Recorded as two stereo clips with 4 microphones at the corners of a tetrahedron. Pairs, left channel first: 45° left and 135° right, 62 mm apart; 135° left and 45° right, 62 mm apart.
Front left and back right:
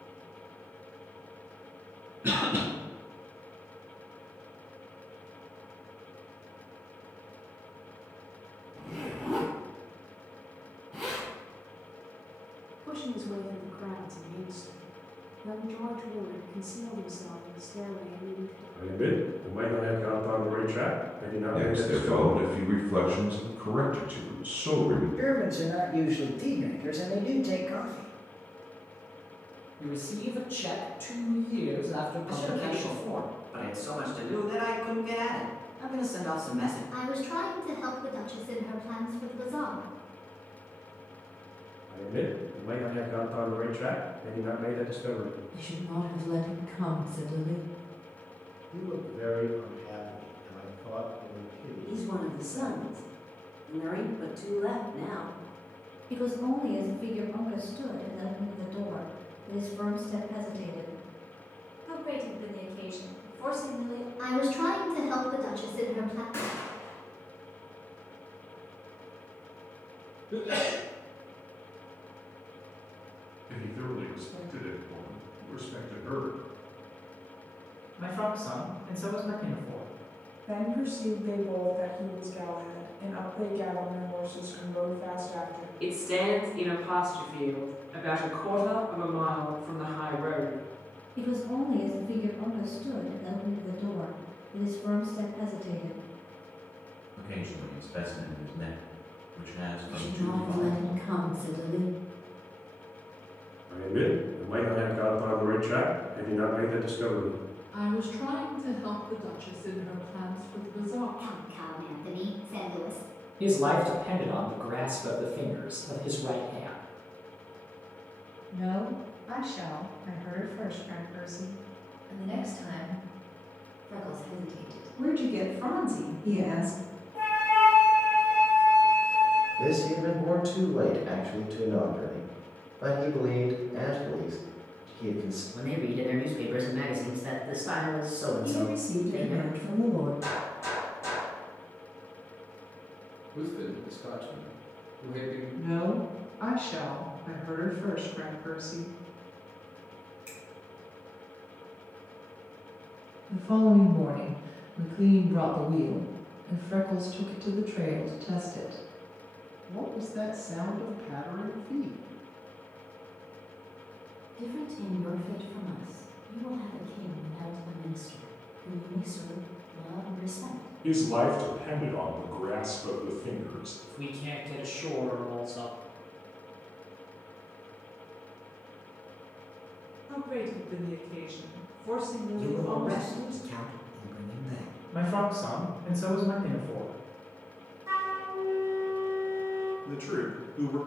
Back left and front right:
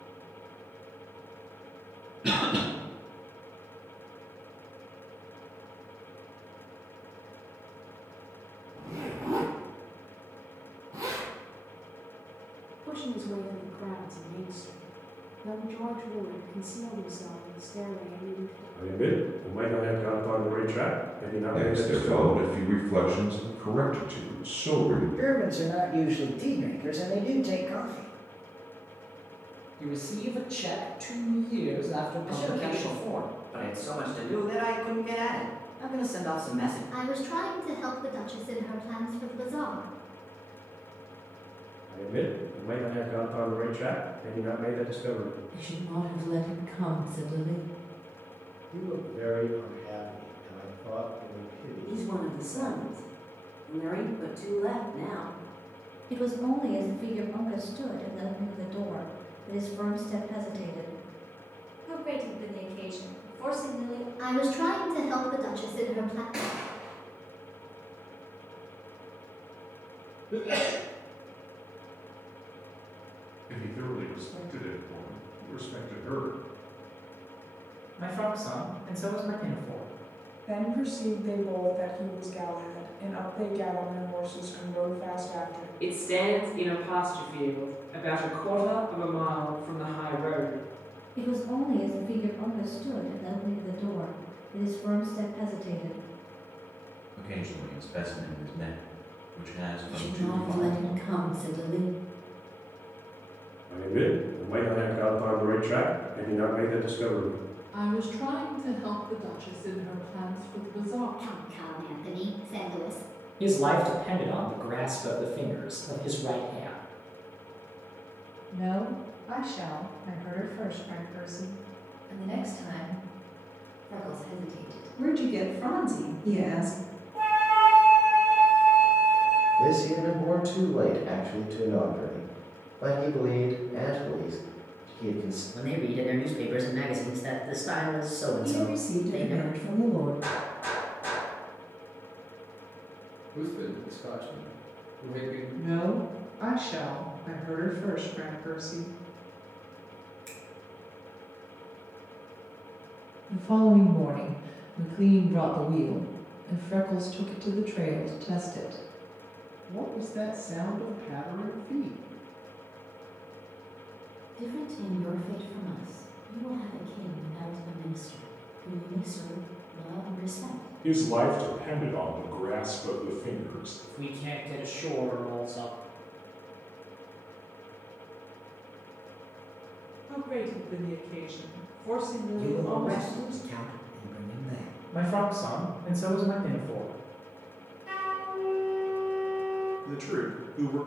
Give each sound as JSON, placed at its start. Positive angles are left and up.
{"t": 2.2, "sound": "a cough", "azimuth_deg": -125, "distance_m": 1.3}
{"t": 8.8, "sound": "a zipper", "azimuth_deg": -45, "distance_m": 1.0}
{"t": 12.8, "sound": "a woman speaking", "azimuth_deg": -25, "distance_m": 1.6}
{"t": 18.8, "sound": "a man speaking", "azimuth_deg": 160, "distance_m": 1.6}
{"t": 21.5, "sound": "a man speaking", "azimuth_deg": -85, "distance_m": 1.2}
{"t": 25.2, "sound": "a man speaking", "azimuth_deg": 40, "distance_m": 1.6}
{"t": 29.8, "sound": "a man speaking", "azimuth_deg": 65, "distance_m": 1.3}
{"t": 32.3, "sound": "a man speaking", "azimuth_deg": 150, "distance_m": 1.8}
{"t": 36.9, "sound": "a woman speaking", "azimuth_deg": 85, "distance_m": 1.1}
{"t": 41.9, "sound": "a man speaking", "azimuth_deg": 0, "distance_m": 1.6}
{"t": 45.5, "sound": "a woman speaking", "azimuth_deg": -10, "distance_m": 1.3}
{"t": 48.7, "sound": "a man speaking", "azimuth_deg": -45, "distance_m": 1.1}
{"t": 51.9, "sound": "a woman speaking", "azimuth_deg": 125, "distance_m": 1.6}
{"t": 56.1, "sound": "a woman speaking", "azimuth_deg": 65, "distance_m": 1.2}
{"t": 61.9, "sound": "a woman speaking", "azimuth_deg": 35, "distance_m": 1.7}
{"t": 64.2, "sound": "a woman speaking", "azimuth_deg": 85, "distance_m": 1.6}
{"t": 66.3, "sound": "a gunshot", "azimuth_deg": 30, "distance_m": 0.8}
{"t": 70.3, "sound": "a sneeze", "azimuth_deg": 80, "distance_m": 1.6}
{"t": 73.5, "sound": "a man speaking", "azimuth_deg": 130, "distance_m": 1.1}
{"t": 78.0, "sound": "a man speaking", "azimuth_deg": 65, "distance_m": 1.2}
{"t": 80.5, "sound": "a woman speaking", "azimuth_deg": -140, "distance_m": 1.3}
{"t": 85.8, "sound": "a woman speaking", "azimuth_deg": 150, "distance_m": 1.5}
{"t": 91.2, "sound": "a woman speaking", "azimuth_deg": 90, "distance_m": 1.7}
{"t": 97.2, "sound": "a man speaking", "azimuth_deg": 60, "distance_m": 1.6}
{"t": 99.9, "sound": "a woman speaking", "azimuth_deg": -145, "distance_m": 1.3}
{"t": 103.7, "sound": "a man speaking", "azimuth_deg": 135, "distance_m": 1.5}
{"t": 107.7, "sound": "a woman speaking", "azimuth_deg": 15, "distance_m": 1.7}
{"t": 111.2, "sound": "a woman speaking", "azimuth_deg": -120, "distance_m": 1.3}
{"t": 113.4, "sound": "a man speaking", "azimuth_deg": -115, "distance_m": 1.3}
{"t": 118.5, "sound": "a woman speaking", "azimuth_deg": 140, "distance_m": 1.8}
{"t": 122.1, "sound": "a woman speaking", "azimuth_deg": 110, "distance_m": 2.0}
{"t": 125.0, "sound": "a woman speaking", "azimuth_deg": -145, "distance_m": 1.7}
{"t": 127.2, "sound": "a flute", "azimuth_deg": -5, "distance_m": 0.9}
{"t": 129.6, "sound": "a man speaking", "azimuth_deg": 130, "distance_m": 1.8}
{"t": 135.5, "sound": "a man speaking", "azimuth_deg": -115, "distance_m": 1.1}
{"t": 138.4, "sound": "a woman speaking", "azimuth_deg": -155, "distance_m": 1.8}
{"t": 140.2, "sound": "a gunshot", "azimuth_deg": 80, "distance_m": 1.7}
{"t": 143.3, "sound": "a man speaking", "azimuth_deg": -10, "distance_m": 1.6}
{"t": 145.6, "sound": "a woman speaking", "azimuth_deg": 10, "distance_m": 1.2}
{"t": 150.3, "sound": "a finger snap", "azimuth_deg": -150, "distance_m": 1.1}
{"t": 153.3, "sound": "a woman speaking", "azimuth_deg": 175, "distance_m": 2.0}
{"t": 159.7, "sound": "a woman speaking", "azimuth_deg": -50, "distance_m": 1.4}
{"t": 164.4, "sound": "a woman speaking", "azimuth_deg": 85, "distance_m": 1.3}
{"t": 170.8, "sound": "a man speaking", "azimuth_deg": 115, "distance_m": 1.4}
{"t": 173.8, "sound": "a man speaking", "azimuth_deg": -50, "distance_m": 1.9}
{"t": 180.1, "sound": "a woman speaking", "azimuth_deg": -85, "distance_m": 1.4}
{"t": 182.4, "sound": "a man speaking", "azimuth_deg": -40, "distance_m": 1.2}
{"t": 184.9, "sound": "a man speaking", "azimuth_deg": 115, "distance_m": 1.6}
{"t": 187.9, "sound": "a flute", "azimuth_deg": -110, "distance_m": 0.6}
{"t": 189.8, "sound": "a man speaking", "azimuth_deg": 50, "distance_m": 1.4}